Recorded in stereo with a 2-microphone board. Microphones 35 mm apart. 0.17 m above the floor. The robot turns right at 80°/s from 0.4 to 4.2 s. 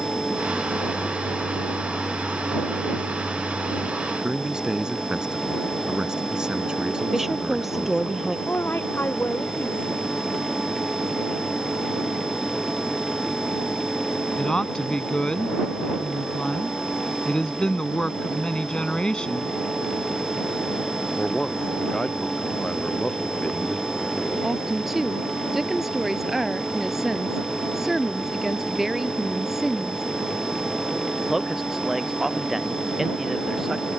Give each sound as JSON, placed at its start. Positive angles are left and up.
{"t": 4.2, "sound": "a man speaking", "side_deg": -25}
{"t": 7.1, "sound": "a woman speaking", "side_deg": -5}
{"t": 8.5, "sound": "a woman speaking", "side_deg": 80}
{"t": 14.3, "sound": "a woman speaking", "side_deg": 25}
{"t": 21.2, "sound": "a man speaking", "side_deg": 25}
{"t": 24.4, "sound": "a woman speaking", "side_deg": -5}
{"t": 31.3, "sound": "a man speaking", "side_deg": -5}